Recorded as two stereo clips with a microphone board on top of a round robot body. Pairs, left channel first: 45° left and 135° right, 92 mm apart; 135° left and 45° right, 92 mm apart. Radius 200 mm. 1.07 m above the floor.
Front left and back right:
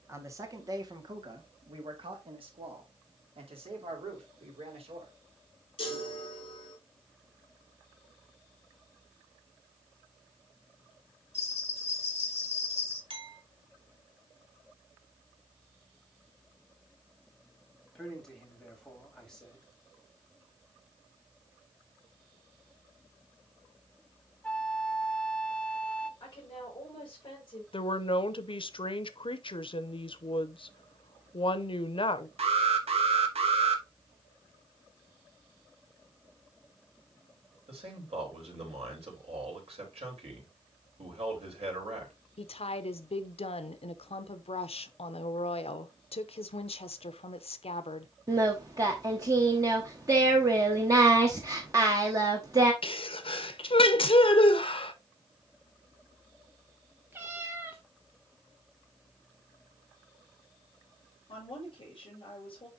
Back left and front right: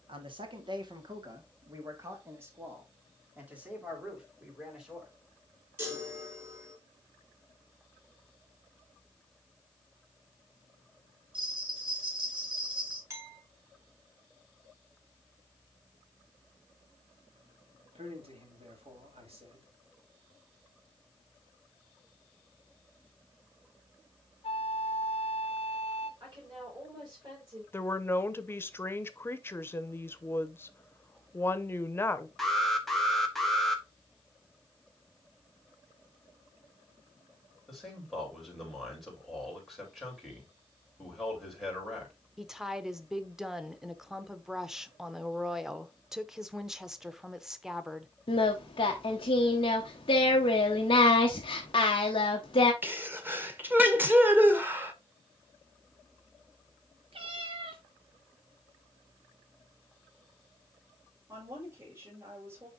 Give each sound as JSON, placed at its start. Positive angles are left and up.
{"t": 0.1, "sound": "a man speaking", "azimuth_deg": -70, "distance_m": 1.6}
{"t": 5.8, "sound": "a chime", "azimuth_deg": 20, "distance_m": 4.0}
{"t": 11.3, "sound": "a bell", "azimuth_deg": -10, "distance_m": 5.0}
{"t": 13.1, "sound": "a clink", "azimuth_deg": -105, "distance_m": 1.6}
{"t": 17.9, "sound": "a man speaking", "azimuth_deg": -40, "distance_m": 3.0}
{"t": 24.4, "sound": "a flute", "azimuth_deg": 125, "distance_m": 0.7}
{"t": 26.2, "sound": "a woman speaking", "azimuth_deg": 0, "distance_m": 4.5}
{"t": 27.7, "sound": "a woman speaking", "azimuth_deg": 70, "distance_m": 0.8}
{"t": 32.4, "sound": "an alarm", "azimuth_deg": -135, "distance_m": 1.2}
{"t": 37.7, "sound": "a man speaking", "azimuth_deg": -135, "distance_m": 4.0}
{"t": 42.4, "sound": "a woman speaking", "azimuth_deg": 40, "distance_m": 0.8}
{"t": 48.3, "sound": "singing", "azimuth_deg": 170, "distance_m": 0.5}
{"t": 52.8, "sound": "a sneeze", "azimuth_deg": 25, "distance_m": 1.4}
{"t": 57.1, "sound": "a cat meowing", "azimuth_deg": -65, "distance_m": 0.6}
{"t": 61.3, "sound": "a woman speaking", "azimuth_deg": 20, "distance_m": 5.5}